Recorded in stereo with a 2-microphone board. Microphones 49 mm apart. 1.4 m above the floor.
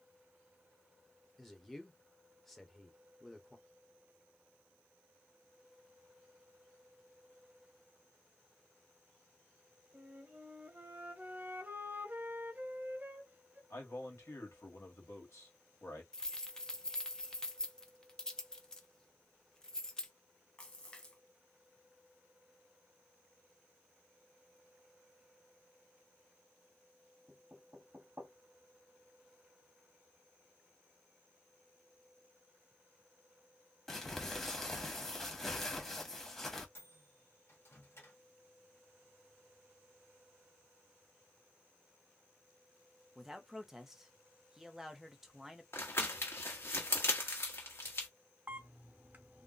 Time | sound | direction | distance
1.4 | a man speaking | 5° left (ahead or behind) | 0.9 m
9.9 | a flute | 35° right (ahead or behind) | 0.6 m
13.7 | a man speaking | 75° left (ahead or behind) | 1.4 m
16.1 | keys jangling | 15° left (ahead or behind) | 0.5 m
20.6 | a splash | 25° left (ahead or behind) | 0.9 m
27.3 | knocking | 55° right (ahead or behind) | 0.8 m
33.9 | crumpling | 10° left (ahead or behind) | 0.9 m
36.8 | a microwave | 55° left (ahead or behind) | 1.2 m
43.1 | a man speaking | 10° right (ahead or behind) | 0.7 m
45.7 | crumpling | 55° left (ahead or behind) | 1.2 m
48.5 | a camera shutter | 35° right (ahead or behind) | 0.5 m